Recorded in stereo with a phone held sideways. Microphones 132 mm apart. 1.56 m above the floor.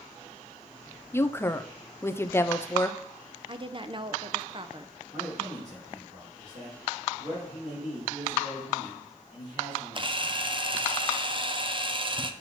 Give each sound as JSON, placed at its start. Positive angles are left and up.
{"t": 1.1, "sound": "a woman speaking", "side_deg": 15, "distance_m": 0.6}
{"t": 3.5, "sound": "a woman speaking", "side_deg": -35, "distance_m": 0.7}
{"t": 5.1, "sound": "a man speaking", "side_deg": -55, "distance_m": 5.5}
{"t": 9.9, "sound": "a camera shutter", "side_deg": -35, "distance_m": 0.7}